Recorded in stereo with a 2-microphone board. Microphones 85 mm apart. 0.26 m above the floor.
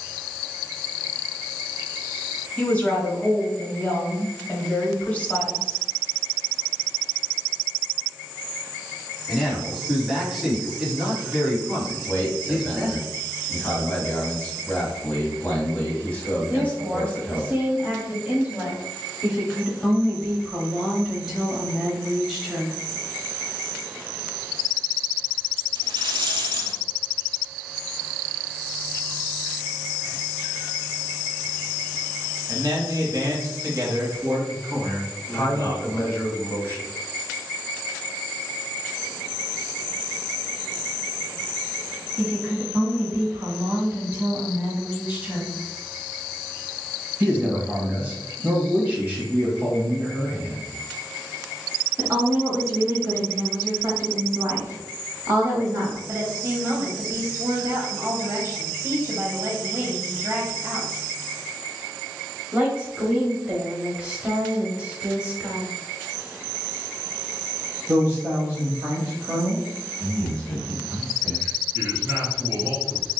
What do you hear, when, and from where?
2.6 s a woman speaking: 20° left (ahead or behind), 1.2 m
9.3 s a man speaking: 5° right (ahead or behind), 2.0 m
12.1 s a man speaking: 20° left (ahead or behind), 1.9 m
16.5 s a woman speaking: 20° right (ahead or behind), 1.5 m
19.2 s a woman speaking: 5° right (ahead or behind), 1.0 m
25.8 s a rattle: 70° right (ahead or behind), 0.9 m
32.5 s a man speaking: 40° right (ahead or behind), 1.4 m
35.3 s a man speaking: 25° left (ahead or behind), 1.3 m
42.2 s a woman speaking: 20° right (ahead or behind), 2 m
47.2 s a man speaking: 20° right (ahead or behind), 1.8 m
52.0 s a woman speaking: 35° right (ahead or behind), 1.3 m
56.1 s a woman speaking: 30° right (ahead or behind), 1.0 m
62.5 s a woman speaking: 15° right (ahead or behind), 1.0 m
67.9 s a man speaking: 30° right (ahead or behind), 1.1 m
70.0 s a man speaking: 10° left (ahead or behind), 1.5 m
71.7 s a man speaking: 30° right (ahead or behind), 1.8 m